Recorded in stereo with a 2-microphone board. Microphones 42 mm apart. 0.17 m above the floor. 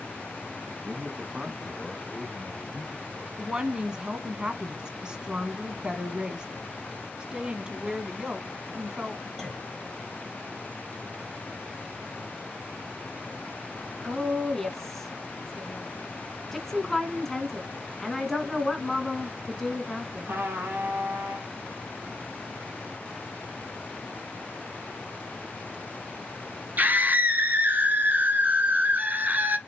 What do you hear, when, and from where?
0.6 s a man speaking: 50° right (ahead or behind), 1.8 m; by 3.3 s 60° left (ahead or behind), 2 m
3.4 s a woman speaking: 20° right (ahead or behind), 1.6 m
7.2 s a woman speaking: 20° right (ahead or behind), 1.1 m
9.4 s a clunk: 5° left (ahead or behind), 3 m
14.0 s a woman speaking: 5° left (ahead or behind), 1.5 m
20.3 s a trumpet: 75° right (ahead or behind), 3 m
26.8 s a scream: 45° right (ahead or behind), 2 m